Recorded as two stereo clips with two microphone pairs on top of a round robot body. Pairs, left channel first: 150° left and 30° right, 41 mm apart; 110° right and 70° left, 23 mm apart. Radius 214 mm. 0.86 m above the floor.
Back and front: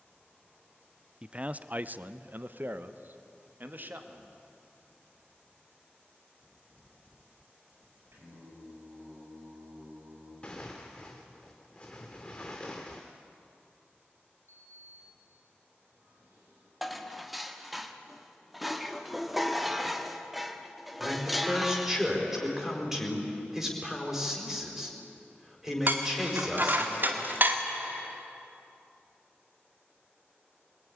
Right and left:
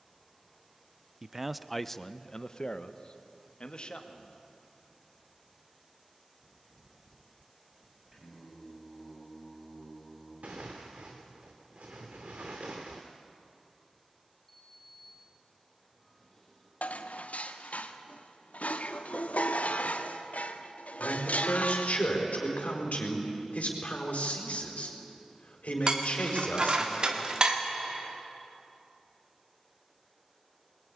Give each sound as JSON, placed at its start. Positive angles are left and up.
{"t": 1.2, "sound": "a man speaking", "azimuth_deg": 5, "distance_m": 0.9}
{"t": 8.1, "sound": "singing", "azimuth_deg": -10, "distance_m": 8.0}
{"t": 10.4, "sound": "tearing paper", "azimuth_deg": 85, "distance_m": 0.5}
{"t": 14.5, "sound": "a sliding door", "azimuth_deg": -35, "distance_m": 8.5}
{"t": 16.8, "sound": "dishes clattering", "azimuth_deg": -120, "distance_m": 1.1}
{"t": 21.0, "sound": "a man speaking", "azimuth_deg": -110, "distance_m": 4.5}
{"t": 25.9, "sound": "dishes clattering", "azimuth_deg": 15, "distance_m": 1.7}